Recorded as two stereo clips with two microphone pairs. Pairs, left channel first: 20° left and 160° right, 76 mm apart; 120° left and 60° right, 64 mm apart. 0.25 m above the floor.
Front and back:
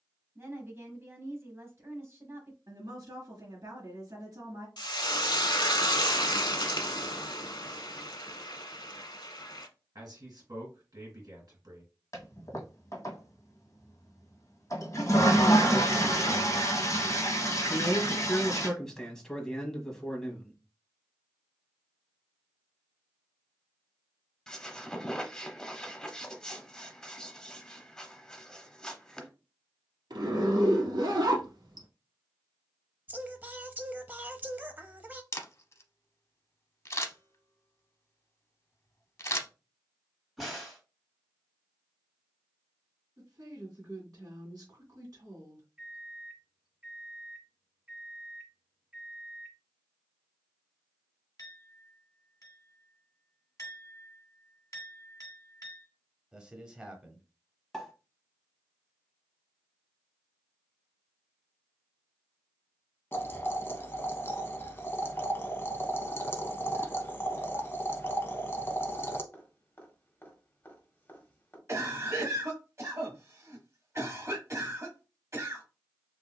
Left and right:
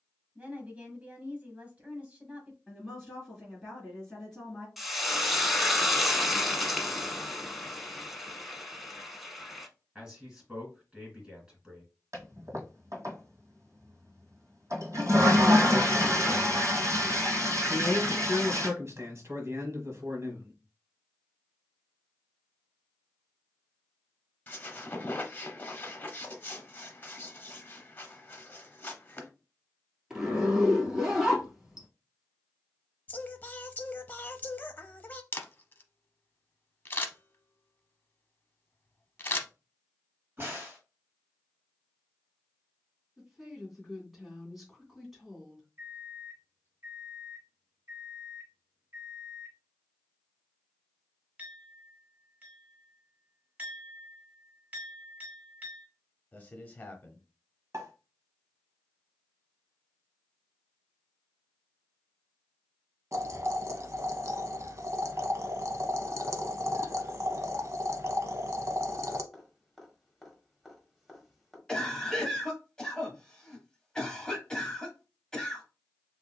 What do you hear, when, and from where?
0.3 s a woman speaking: 120° right, 1.3 m
2.7 s a woman speaking: 150° right, 2 m
4.8 s frying: 25° left, 0.7 m
9.9 s a man speaking: 135° right, 3 m
12.1 s a toilet flushing: 25° right, 1.6 m
17.7 s a man speaking: 60° right, 1.4 m
24.5 s a squeak: 100° left, 0.8 m
30.1 s a zipper: 140° right, 2 m
33.1 s singing: 160° left, 0.5 m
35.3 s a camera shutter: 70° left, 0.6 m
40.4 s a crack: 70° right, 1.8 m
43.2 s a woman speaking: 145° right, 2.5 m
45.8 s a microwave: 90° right, 1.7 m
51.4 s a clink: straight ahead, 1.6 m
56.3 s a man speaking: 145° left, 1.0 m
57.7 s a pop: 65° right, 1.3 m
63.1 s boiling: 35° right, 0.6 m
69.3 s dripping: 25° left, 1.2 m
71.7 s a cough: 165° right, 1.1 m